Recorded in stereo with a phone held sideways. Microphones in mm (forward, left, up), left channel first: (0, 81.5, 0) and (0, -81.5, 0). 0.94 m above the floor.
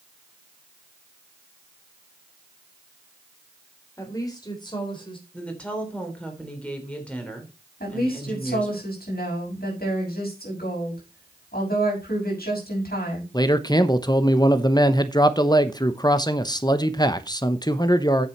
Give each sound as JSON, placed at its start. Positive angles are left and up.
{"t": 4.0, "sound": "a woman speaking", "side_deg": 20, "distance_m": 4.0}
{"t": 5.3, "sound": "a woman speaking", "side_deg": 5, "distance_m": 3.5}
{"t": 7.8, "sound": "a woman speaking", "side_deg": 70, "distance_m": 6.5}
{"t": 13.3, "sound": "a man speaking", "side_deg": 25, "distance_m": 0.9}